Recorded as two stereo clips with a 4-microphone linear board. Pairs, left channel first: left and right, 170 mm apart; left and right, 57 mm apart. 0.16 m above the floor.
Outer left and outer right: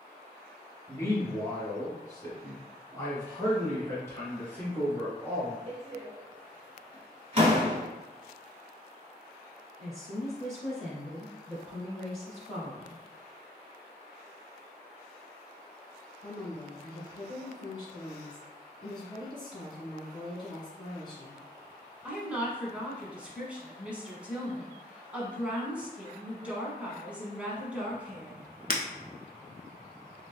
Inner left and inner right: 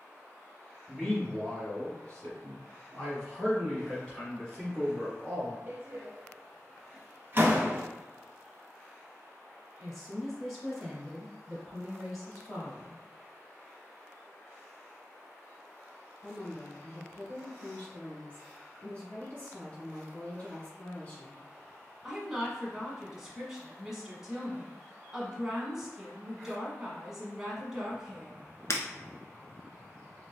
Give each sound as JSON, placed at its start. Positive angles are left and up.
{"t": 0.9, "sound": "a man speaking", "side_deg": 15, "distance_m": 1.3}
{"t": 5.7, "sound": "a door slam", "side_deg": -35, "distance_m": 1.1}
{"t": 9.8, "sound": "a woman speaking", "side_deg": 0, "distance_m": 1.6}
{"t": 16.2, "sound": "a woman speaking", "side_deg": 25, "distance_m": 1.5}
{"t": 22.0, "sound": "a woman speaking", "side_deg": -5, "distance_m": 1.0}
{"t": 28.7, "sound": "breaking glass", "side_deg": 55, "distance_m": 0.7}